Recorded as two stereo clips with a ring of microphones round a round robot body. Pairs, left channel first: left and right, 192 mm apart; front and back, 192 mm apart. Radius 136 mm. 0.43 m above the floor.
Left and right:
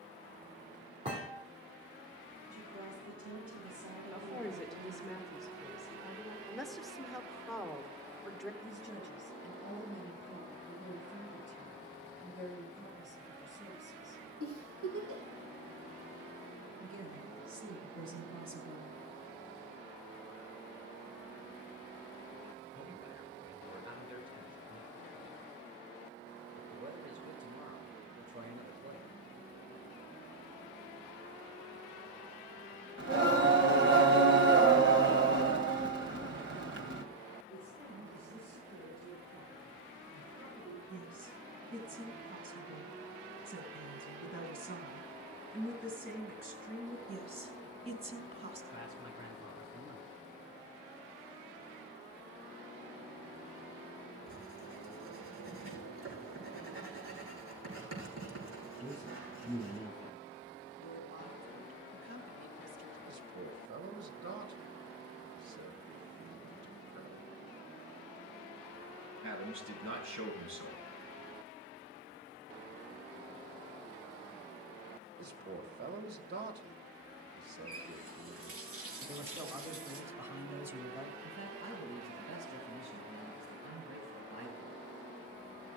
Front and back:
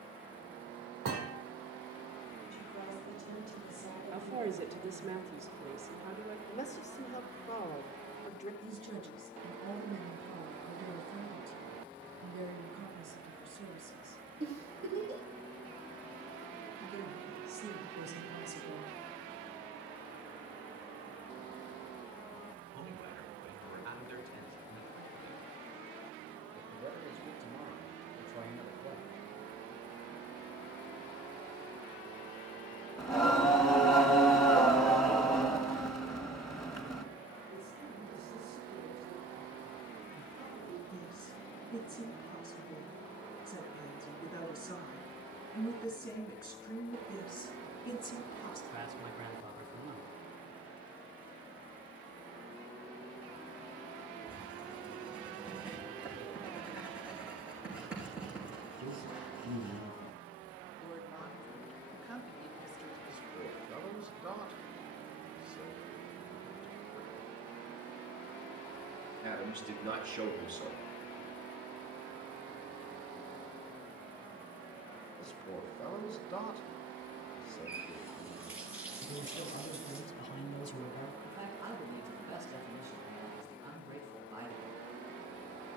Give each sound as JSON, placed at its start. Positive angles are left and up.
{"t": 1.1, "sound": "a thud", "azimuth_deg": -160, "distance_m": 4.0}
{"t": 2.5, "sound": "a woman speaking", "azimuth_deg": -140, "distance_m": 8.0}
{"t": 4.1, "sound": "a woman speaking", "azimuth_deg": 180, "distance_m": 0.8}
{"t": 6.5, "sound": "a woman speaking", "azimuth_deg": 0, "distance_m": 1.1}
{"t": 8.6, "sound": "a woman speaking", "azimuth_deg": -175, "distance_m": 5.0}
{"t": 14.4, "sound": "a giggle", "azimuth_deg": -125, "distance_m": 4.5}
{"t": 16.8, "sound": "a woman speaking", "azimuth_deg": -130, "distance_m": 5.5}
{"t": 22.7, "sound": "a man speaking", "azimuth_deg": -160, "distance_m": 4.0}
{"t": 26.6, "sound": "a man speaking", "azimuth_deg": -125, "distance_m": 1.1}
{"t": 33.0, "sound": "singing", "azimuth_deg": -80, "distance_m": 1.7}
{"t": 37.5, "sound": "a man speaking", "azimuth_deg": -155, "distance_m": 7.0}
{"t": 40.9, "sound": "a woman speaking", "azimuth_deg": -60, "distance_m": 3.0}
{"t": 47.1, "sound": "a woman speaking", "azimuth_deg": -45, "distance_m": 2.5}
{"t": 48.7, "sound": "a man speaking", "azimuth_deg": -150, "distance_m": 1.4}
{"t": 54.3, "sound": "writing", "azimuth_deg": -95, "distance_m": 5.5}
{"t": 58.8, "sound": "a man speaking", "azimuth_deg": -175, "distance_m": 8.0}
{"t": 60.8, "sound": "a woman speaking", "azimuth_deg": -90, "distance_m": 3.0}
{"t": 63.1, "sound": "a man speaking", "azimuth_deg": -95, "distance_m": 2.0}
{"t": 69.2, "sound": "a man speaking", "azimuth_deg": -115, "distance_m": 4.5}
{"t": 75.2, "sound": "a man speaking", "azimuth_deg": -75, "distance_m": 1.9}
{"t": 77.7, "sound": "a running tap", "azimuth_deg": -95, "distance_m": 4.5}
{"t": 79.0, "sound": "a man speaking", "azimuth_deg": -15, "distance_m": 1.9}
{"t": 81.2, "sound": "a man speaking", "azimuth_deg": -105, "distance_m": 3.5}